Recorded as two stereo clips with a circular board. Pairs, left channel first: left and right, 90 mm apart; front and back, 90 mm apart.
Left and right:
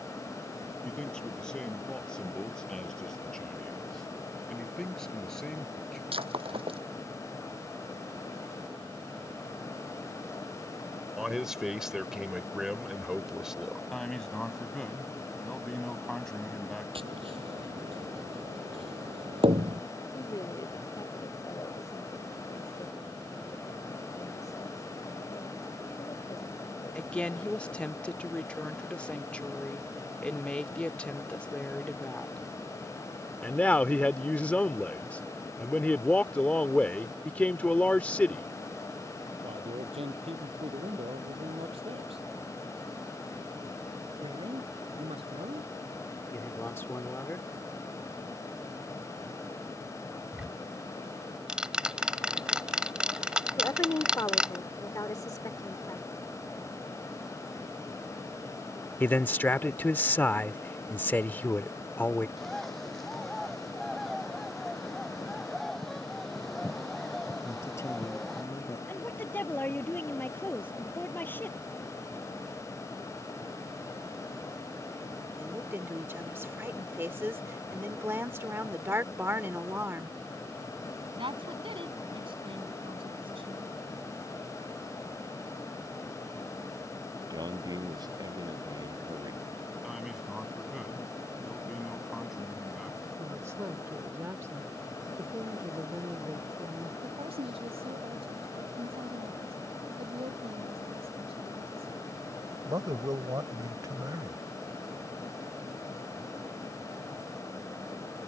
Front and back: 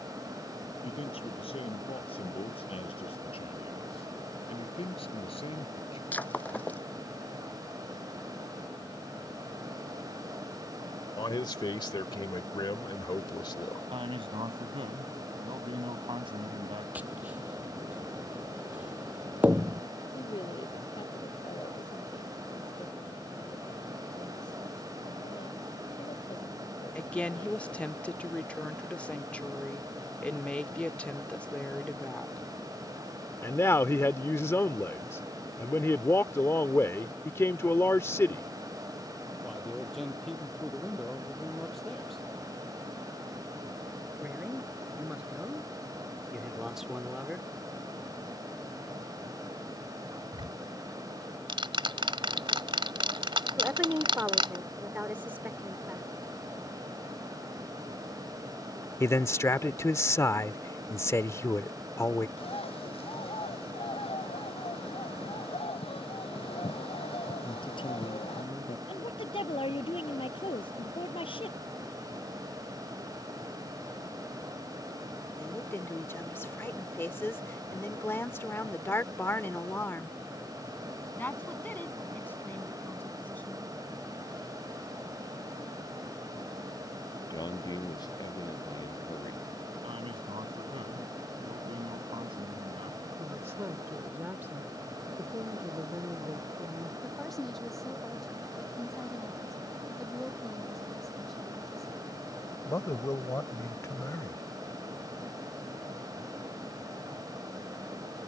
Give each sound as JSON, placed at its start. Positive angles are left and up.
{"t": 0.8, "sound": "a man speaking", "azimuth_deg": 10}
{"t": 6.1, "sound": "breaking glass", "azimuth_deg": -75}
{"t": 11.2, "sound": "a man speaking", "azimuth_deg": -5}
{"t": 13.9, "sound": "a man speaking", "azimuth_deg": 175}
{"t": 16.9, "sound": "tapping", "azimuth_deg": -105}
{"t": 20.1, "sound": "a woman speaking", "azimuth_deg": 40}
{"t": 26.9, "sound": "a woman speaking", "azimuth_deg": 40}
{"t": 33.4, "sound": "a man speaking", "azimuth_deg": 30}
{"t": 39.4, "sound": "a man speaking", "azimuth_deg": -85}
{"t": 44.2, "sound": "a man speaking", "azimuth_deg": -100}
{"t": 46.3, "sound": "a man speaking", "azimuth_deg": 100}
{"t": 50.3, "sound": "ticking", "azimuth_deg": -170}
{"t": 53.6, "sound": "a woman speaking", "azimuth_deg": 120}
{"t": 59.0, "sound": "a man speaking", "azimuth_deg": 35}
{"t": 62.4, "sound": "a bird", "azimuth_deg": 5}
{"t": 67.4, "sound": "a man speaking", "azimuth_deg": 30}
{"t": 68.9, "sound": "a woman speaking", "azimuth_deg": 20}
{"t": 75.4, "sound": "a woman speaking", "azimuth_deg": -45}
{"t": 81.2, "sound": "a woman speaking", "azimuth_deg": -70}
{"t": 87.3, "sound": "a man speaking", "azimuth_deg": -45}
{"t": 89.8, "sound": "a man speaking", "azimuth_deg": -175}
{"t": 93.2, "sound": "a woman speaking", "azimuth_deg": -130}
{"t": 97.0, "sound": "a woman speaking", "azimuth_deg": -85}
{"t": 102.7, "sound": "a man speaking", "azimuth_deg": -50}